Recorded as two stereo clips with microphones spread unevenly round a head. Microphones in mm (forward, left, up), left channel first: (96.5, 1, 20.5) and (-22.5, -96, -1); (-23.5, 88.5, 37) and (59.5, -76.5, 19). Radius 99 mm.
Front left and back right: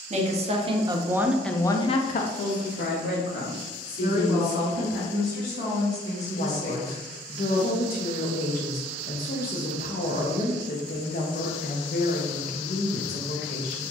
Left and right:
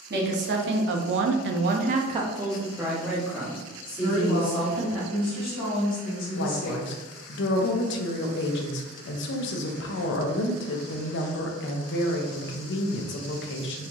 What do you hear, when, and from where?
0.1 s a woman speaking: 100° right, 0.9 m; by 5.0 s 40° left, 1.8 m
4.0 s a woman speaking: 100° left, 1.6 m
6.3 s a woman speaking: 90° left, 0.6 m